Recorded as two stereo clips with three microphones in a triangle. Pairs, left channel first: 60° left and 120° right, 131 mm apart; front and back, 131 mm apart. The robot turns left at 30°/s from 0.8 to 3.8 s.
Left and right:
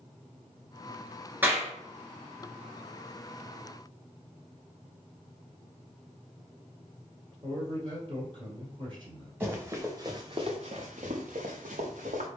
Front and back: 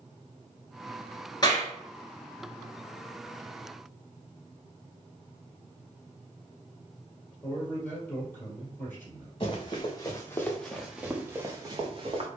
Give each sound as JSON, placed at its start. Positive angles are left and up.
{"t": 1.4, "sound": "a clap", "azimuth_deg": -45, "distance_m": 1.4}
{"t": 7.4, "sound": "a man speaking", "azimuth_deg": -75, "distance_m": 2.5}
{"t": 9.4, "sound": "running footsteps", "azimuth_deg": -45, "distance_m": 1.6}